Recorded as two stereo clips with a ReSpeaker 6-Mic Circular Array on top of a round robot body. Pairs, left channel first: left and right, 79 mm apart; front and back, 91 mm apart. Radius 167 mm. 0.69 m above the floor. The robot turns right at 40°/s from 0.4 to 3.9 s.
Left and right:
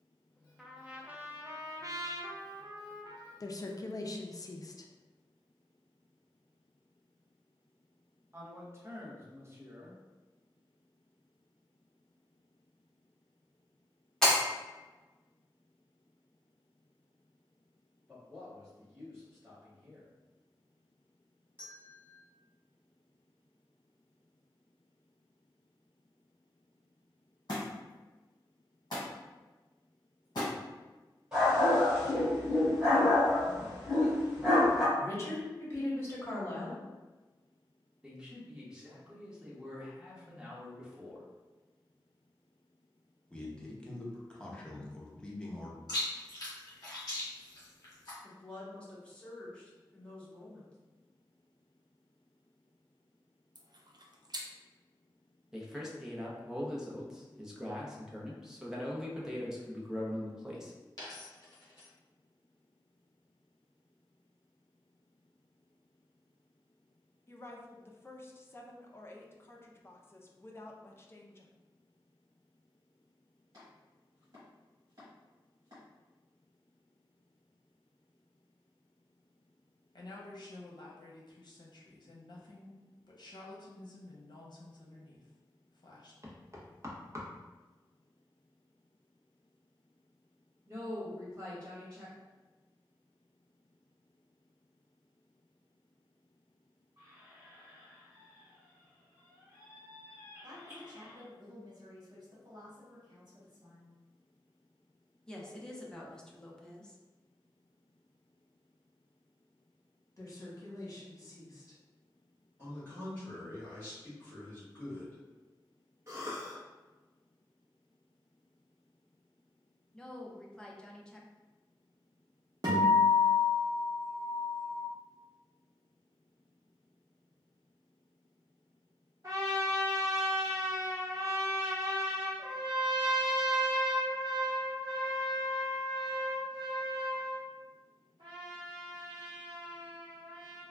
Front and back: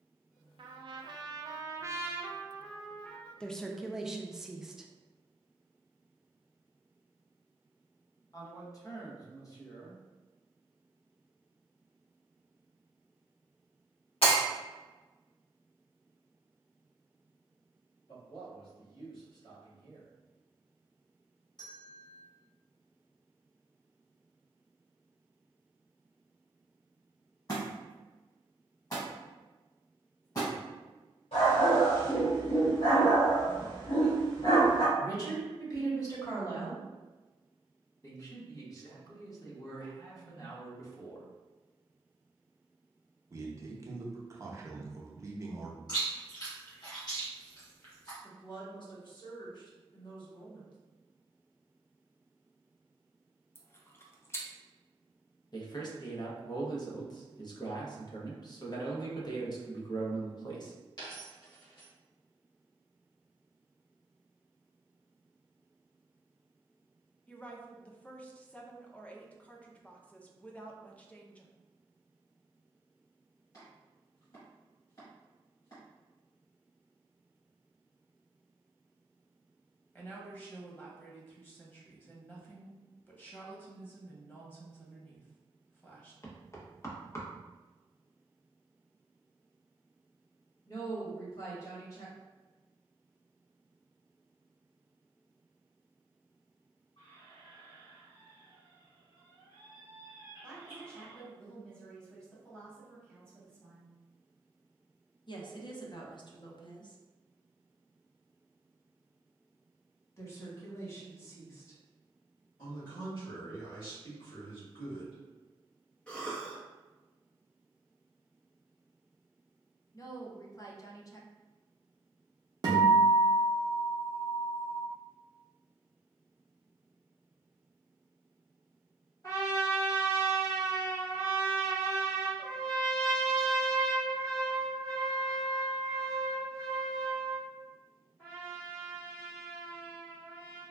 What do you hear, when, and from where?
0.6 s a trumpet: 175° right, 0.6 m; by 3.3 s 65° right, 0.6 m
3.4 s a woman speaking: 75° left, 0.5 m; by 4.9 s 95° left, 0.5 m
8.3 s a man speaking: 40° right, 1.1 m
14.2 s breaking glass: 5° left, 1.7 m
18.1 s a man speaking: 5° right, 1.6 m
21.6 s a bell: 25° right, 1.6 m
27.5 s a thud: 55° left, 1.2 m
31.3 s a dog barking: 10° right, 1.5 m
35.0 s a woman speaking: 40° left, 1.4 m
38.0 s a man speaking: 15° right, 1.3 m
43.3 s a man speaking: 160° left, 0.8 m
45.9 s chewing: 45° left, 1.1 m
48.2 s a woman speaking: 15° left, 1.4 m
53.5 s chewing: 60° right, 0.6 m
55.5 s a man speaking: 10° right, 0.9 m
61.0 s a dropped coin: 50° left, 1.0 m
67.3 s a woman speaking: 65° left, 0.7 m
73.5 s chopping: 50° right, 0.7 m
80.0 s a woman speaking: 65° left, 0.9 m
86.2 s knocking: 50° right, 0.9 m
90.7 s a woman speaking: 35° right, 1.1 m
97.0 s a squeak: 30° right, 1.3 m
100.4 s a woman speaking: 80° right, 1.4 m
105.3 s a woman speaking: 10° left, 0.8 m
110.2 s a woman speaking: 55° left, 1.3 m
112.6 s a man speaking: 25° left, 2.0 m
116.1 s a cough: 70° right, 0.9 m
119.9 s a woman speaking: 15° left, 0.8 m
122.6 s a guitar: 130° right, 0.5 m
129.2 s a trumpet: 50° right, 1.3 m
132.4 s a trumpet: 165° right, 1.2 m
138.2 s a trumpet: 70° right, 0.9 m